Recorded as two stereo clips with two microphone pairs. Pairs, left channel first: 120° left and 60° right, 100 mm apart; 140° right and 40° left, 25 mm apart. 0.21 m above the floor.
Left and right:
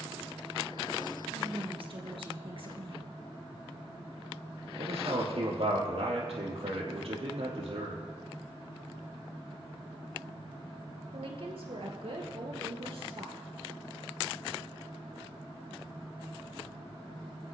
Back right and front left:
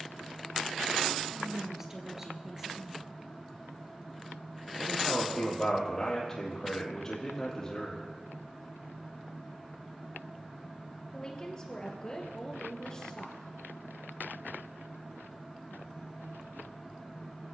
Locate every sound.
1.3 s a woman speaking: 35° right, 2.5 m
4.8 s a man speaking: 75° right, 5.5 m
11.1 s a woman speaking: 85° right, 3.5 m